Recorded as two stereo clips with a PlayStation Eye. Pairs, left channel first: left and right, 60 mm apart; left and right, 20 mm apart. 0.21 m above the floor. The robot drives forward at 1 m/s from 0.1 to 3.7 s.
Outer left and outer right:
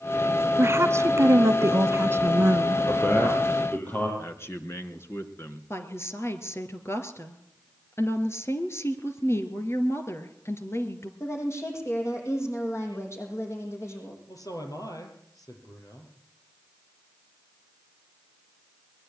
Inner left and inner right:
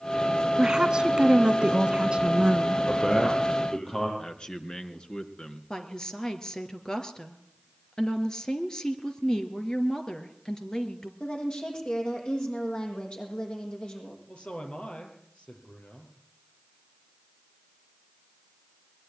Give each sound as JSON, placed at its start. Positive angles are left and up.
{"t": 0.6, "sound": "a woman speaking", "side_deg": -45, "distance_m": 1.7}
{"t": 2.9, "sound": "a man speaking", "side_deg": 35, "distance_m": 7.0}
{"t": 4.2, "sound": "a man speaking", "side_deg": 45, "distance_m": 2.5}
{"t": 5.7, "sound": "a woman speaking", "side_deg": 45, "distance_m": 3.0}
{"t": 11.2, "sound": "a woman speaking", "side_deg": 50, "distance_m": 8.0}
{"t": 14.3, "sound": "a man speaking", "side_deg": 75, "distance_m": 6.0}